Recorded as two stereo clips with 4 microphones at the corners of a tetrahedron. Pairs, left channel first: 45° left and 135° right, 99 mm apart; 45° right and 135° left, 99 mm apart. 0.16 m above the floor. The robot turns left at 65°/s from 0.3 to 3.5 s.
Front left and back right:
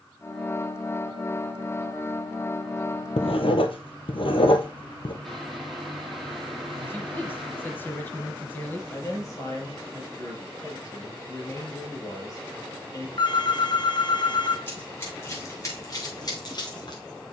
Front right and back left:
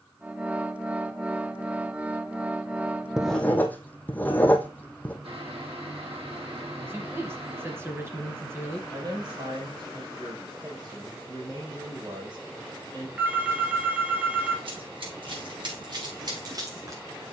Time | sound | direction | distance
3.2 | writing | 50° left | 1.2 m
5.2 | boiling | 135° left | 4 m
6.8 | a man speaking | 95° left | 1.9 m
8.9 | a man speaking | 95° left | 5 m
13.2 | a phone ringing | 65° left | 1.9 m
14.7 | running footsteps | 110° left | 5 m